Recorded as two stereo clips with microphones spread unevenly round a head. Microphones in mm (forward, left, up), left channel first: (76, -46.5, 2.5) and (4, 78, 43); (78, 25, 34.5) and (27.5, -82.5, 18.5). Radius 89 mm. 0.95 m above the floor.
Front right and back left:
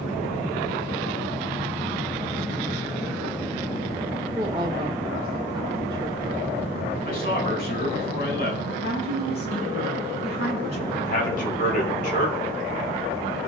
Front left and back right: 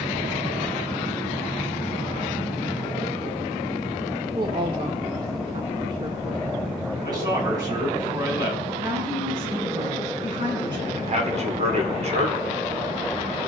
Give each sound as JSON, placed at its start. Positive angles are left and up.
{"t": 4.3, "sound": "a woman speaking", "azimuth_deg": -170, "distance_m": 0.8}
{"t": 7.0, "sound": "a man speaking", "azimuth_deg": -55, "distance_m": 6.0}
{"t": 8.7, "sound": "a woman speaking", "azimuth_deg": -65, "distance_m": 9.5}
{"t": 10.9, "sound": "a man speaking", "azimuth_deg": -90, "distance_m": 4.0}